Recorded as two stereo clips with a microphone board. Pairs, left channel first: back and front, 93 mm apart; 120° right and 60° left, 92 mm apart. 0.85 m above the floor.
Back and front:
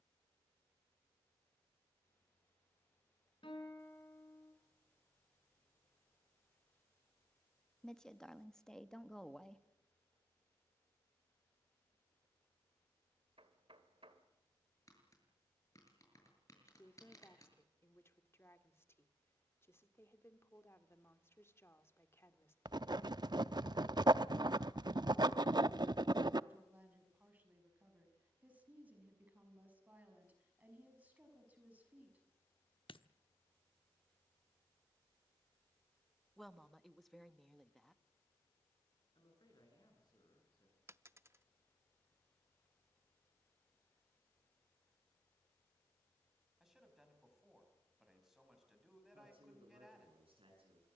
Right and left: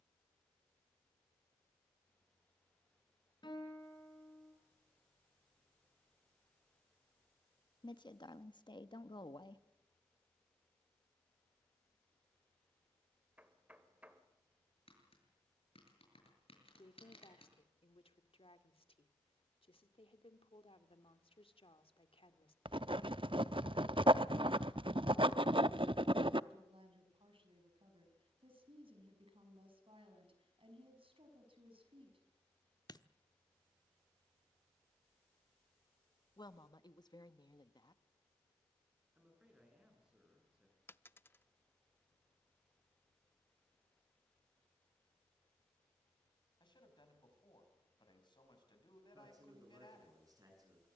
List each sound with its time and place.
3.4 s a guitar: 155° right, 8.5 m
7.8 s a woman speaking: 95° right, 1.2 m
13.4 s knocking: 15° right, 2 m
14.9 s tapping: 125° right, 7.5 m
16.6 s a woman speaking: 115° right, 2 m
22.6 s writing: 40° left, 0.6 m
26.5 s a woman speaking: 75° left, 6 m
32.9 s a dropped coin: 160° right, 0.8 m
36.4 s a woman speaking: 90° right, 1.2 m
39.1 s a man speaking: 140° left, 9 m
40.9 s a dropped coin: 55° right, 0.5 m
46.6 s a man speaking: 85° right, 6 m
49.1 s a man speaking: 10° left, 10 m